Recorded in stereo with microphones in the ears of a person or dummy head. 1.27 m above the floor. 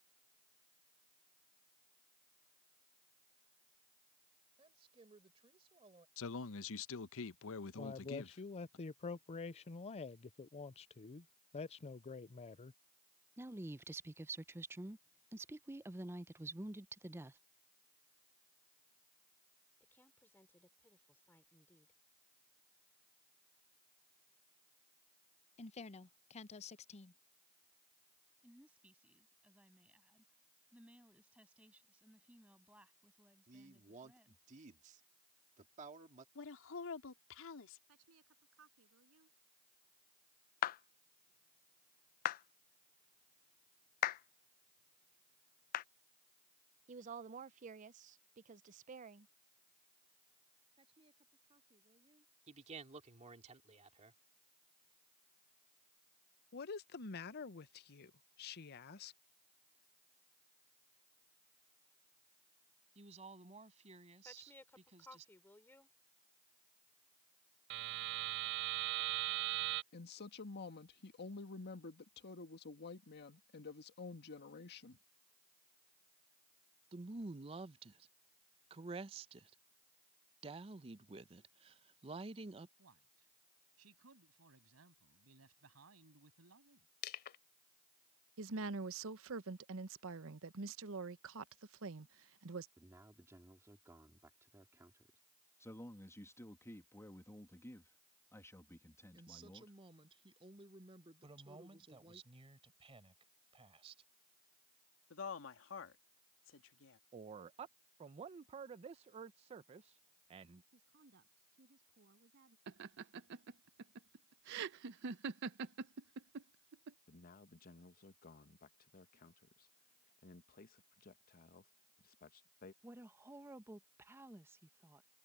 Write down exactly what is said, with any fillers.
So long as you still keep wherewithal Why, to bless give. You, let the appropriation lag if it wants to. That's no great matter. Now leave to speak of Sir Tristram, and speak we of the knight that was wounded to the death. The camp presented a pitiful sight indeed. Inferno, Canto sixteen. In this species, as I may add, the male is testaceous and the female black with legs banded with red. We want deeds. The power must... What a horrible palace! Fetch me a cup of coffee, will you? He was all the more furious, because despairing. Fetch me a cup of coffee, will you? He began looking more intently at her. What is the matter with you? She asked. He was all the more furious. Fetch me a cup of coffee, will you? In such a moment, he only remembered that Toto was a white man and of his own generation. The moon loved it, caressed it, dallied with it, lighting up... White. She could, for example, be left behind with the lion. His manner was so fervent and inspiring that Mister Lorry caught the flame and was... But now the generals are gone back to their counters. So long as you still keep wherewithal to give, I shall be content, my lord. In such a moment, he only remembered that But a moment was a that white... was near to panic passed. With all my heart, said Tregear. Or up from one part of this earth's surface, and... His conduct to his poor was admirable. But now the generals are gone back to their counters, and in place of projectiles, dispatched they... What a horrible palace, he thought.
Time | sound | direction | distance
4.6 | a man speaking | 30° right (ahead or behind) | ?
6.2 | a man speaking | 85° left | ?
7.8 | a man speaking | 40° left (ahead or behind) | ?
13.4 | a woman speaking | 15° right (ahead or behind) | ?
19.8 | a woman speaking | 10° left (ahead or behind) | ?
25.6 | a woman speaking | 40° left (ahead or behind) | ?
28.4 | a woman speaking | 5° right (ahead or behind) | ?
33.5 | a man speaking | 40° right (ahead or behind) | ?
36.4 | a woman speaking | 80° left | ?
37.9 | a woman speaking | 75° right (ahead or behind) | ?
40.6 | a clap | 45° left (ahead or behind) | ?
46.9 | a woman speaking | 40° right (ahead or behind) | ?
50.8 | a woman speaking | 35° right (ahead or behind) | ?
52.5 | a man speaking | 40° right (ahead or behind) | ?
56.5 | a woman speaking | 60° left (ahead or behind) | ?
63.0 | a woman speaking | 35° right (ahead or behind) | ?
64.2 | a woman speaking | 15° left (ahead or behind) | ?
67.7 | a buzzer | 65° right (ahead or behind) | ?
69.9 | a woman speaking | 60° left (ahead or behind) | ?
76.9 | a woman speaking | 30° right (ahead or behind) | ?
82.8 | a man speaking | 80° right | ?
87.0 | crushing | 55° left (ahead or behind) | ?
88.4 | a woman speaking | 80° right | ?
92.8 | a man speaking | 10° right (ahead or behind) | ?
95.6 | a man speaking | 15° left (ahead or behind) | ?
99.1 | a woman speaking | 30° right (ahead or behind) | ?
101.2 | a man speaking | 30° right (ahead or behind) | ?
105.1 | a woman speaking | 70° left (ahead or behind) | ?
107.1 | a man speaking | 30° right (ahead or behind) | ?
110.7 | a woman speaking | 55° right (ahead or behind) | ?
112.7 | laughter | 60° right (ahead or behind) | ?
117.1 | a man speaking | 45° left (ahead or behind) | ?
122.8 | a woman speaking | 10° right (ahead or behind) | ?